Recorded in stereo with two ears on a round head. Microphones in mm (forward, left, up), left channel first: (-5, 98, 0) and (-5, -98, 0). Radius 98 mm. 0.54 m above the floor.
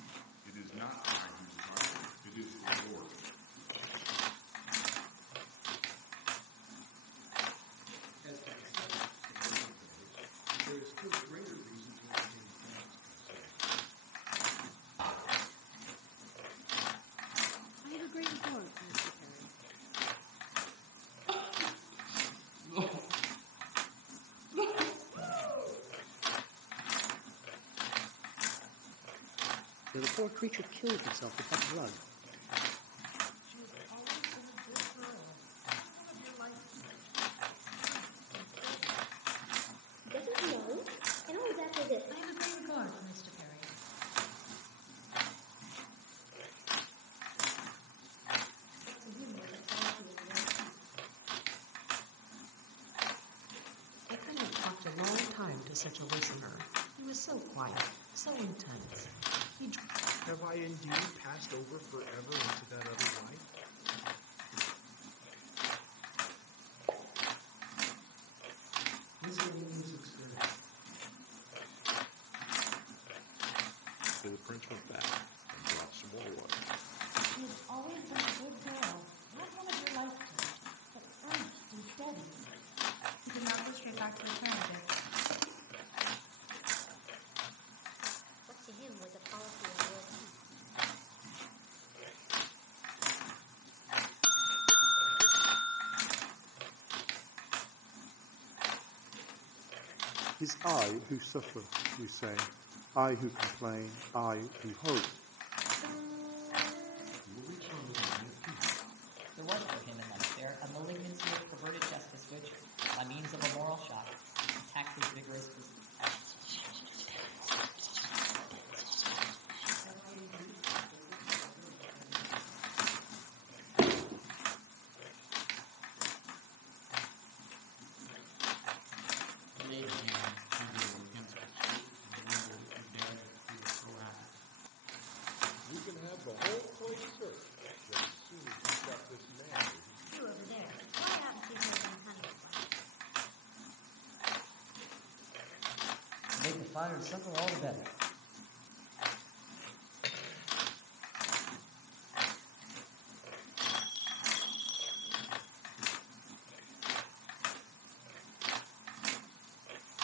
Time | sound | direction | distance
0.5 | a man speaking | 45° left (ahead or behind) | 3.5 m
3.7 | a dropped coin | 15° left (ahead or behind) | 3 m
8.2 | a man speaking | 55° right (ahead or behind) | 7.5 m
15.0 | knocking | 80° right | 2.5 m
17.8 | a woman speaking | 45° left (ahead or behind) | 1.2 m
21.3 | crying | 25° right (ahead or behind) | 3.5 m
25.1 | a shout | 60° right (ahead or behind) | 6.5 m
29.9 | a man speaking | 35° right (ahead or behind) | 0.9 m
33.5 | a woman speaking | 60° left (ahead or behind) | 3 m
40.0 | a woman speaking | 35° right (ahead or behind) | 2 m
42.1 | a woman speaking | 55° left (ahead or behind) | 3.5 m
48.9 | a woman speaking | 15° right (ahead or behind) | 8 m
54.1 | a woman speaking | 70° right (ahead or behind) | 2.5 m
58.8 | an explosion | 60° right (ahead or behind) | 3.5 m
60.3 | a man speaking | 55° left (ahead or behind) | 1.5 m
66.9 | a pop | 25° right (ahead or behind) | 1.2 m
69.2 | a man speaking | 85° right | 8 m
74.2 | a man speaking | 45° left (ahead or behind) | 1.2 m
77.3 | a woman speaking | 25° right (ahead or behind) | 3.5 m
83.3 | a woman speaking | 75° left (ahead or behind) | 3 m
84.9 | crushing | 65° right (ahead or behind) | 1.2 m
88.5 | a woman speaking | centre (ahead or behind) | 2.5 m
94.2 | a buzzer | 5° left (ahead or behind) | 0.7 m
100.4 | a man speaking | 15° right (ahead or behind) | 0.8 m
105.8 | a piano | 45° right (ahead or behind) | 2 m
107.2 | a man speaking | 25° right (ahead or behind) | 5 m
109.4 | a man speaking | 30° right (ahead or behind) | 3.5 m
116.1 | whispering | 25° right (ahead or behind) | 3.5 m
119.8 | a man speaking | 45° right (ahead or behind) | 9 m
123.8 | hammering | 30° right (ahead or behind) | 1.0 m
129.6 | a man speaking | 70° right (ahead or behind) | 4.5 m
135.7 | a man speaking | 25° left (ahead or behind) | 2.5 m
140.1 | a woman speaking | 65° left (ahead or behind) | 3 m
146.3 | a man speaking | 5° right (ahead or behind) | 3 m
150.0 | cutlery clinking | 45° left (ahead or behind) | 1.2 m
153.6 | a bell | 85° left | 7.5 m